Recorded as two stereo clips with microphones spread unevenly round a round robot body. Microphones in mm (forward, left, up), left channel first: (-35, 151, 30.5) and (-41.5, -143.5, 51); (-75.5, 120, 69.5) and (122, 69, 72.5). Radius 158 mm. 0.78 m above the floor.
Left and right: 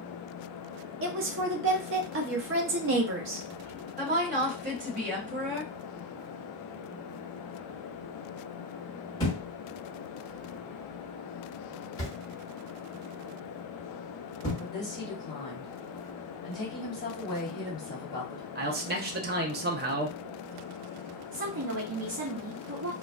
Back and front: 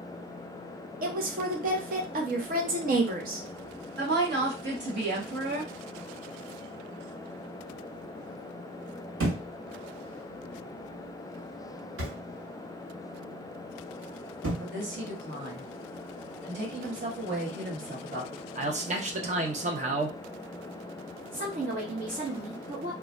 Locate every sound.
1.0 s a woman speaking: 50° right, 0.7 m
4.0 s a woman speaking: 30° right, 1.5 m
9.2 s a thud: 10° left, 1.1 m
14.6 s a woman speaking: 15° left, 1.4 m
18.6 s a man speaking: 45° right, 0.6 m
21.3 s a woman speaking: 55° right, 0.9 m